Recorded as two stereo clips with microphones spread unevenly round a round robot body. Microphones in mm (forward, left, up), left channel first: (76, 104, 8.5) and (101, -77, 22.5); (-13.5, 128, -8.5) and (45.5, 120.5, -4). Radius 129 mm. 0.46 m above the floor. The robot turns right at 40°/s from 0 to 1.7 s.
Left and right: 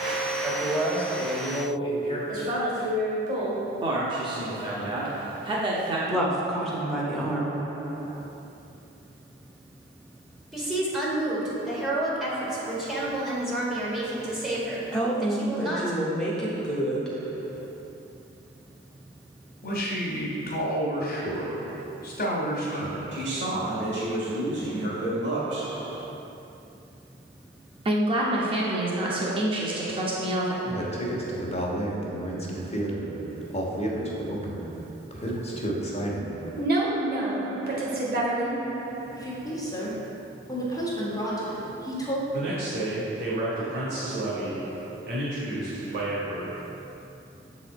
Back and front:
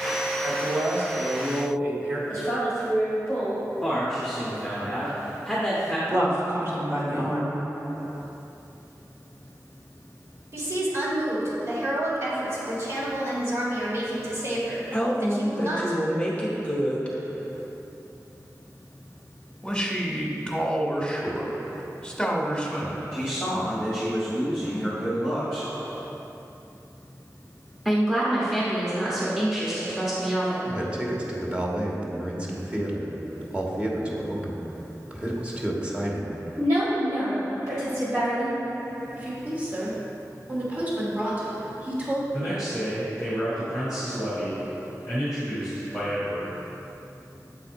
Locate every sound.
0.4 s a man speaking: straight ahead, 1.9 m; by 2.2 s 50° left, 1.9 m
2.3 s a woman speaking: 125° right, 1.5 m
3.8 s a man speaking: 120° right, 0.9 m
6.1 s a woman speaking: 15° left, 1.6 m
10.5 s a woman speaking: 10° left, 2 m
14.9 s a woman speaking: 170° left, 0.8 m
19.6 s a man speaking: 100° left, 1.4 m
23.1 s a man speaking: 115° right, 2 m
27.9 s a woman speaking: 100° right, 0.8 m
30.6 s a man speaking: 60° left, 1.3 m
36.6 s a woman speaking: 55° right, 1.7 m
39.2 s a woman speaking: 45° left, 1.5 m
42.3 s a man speaking: 90° right, 1.4 m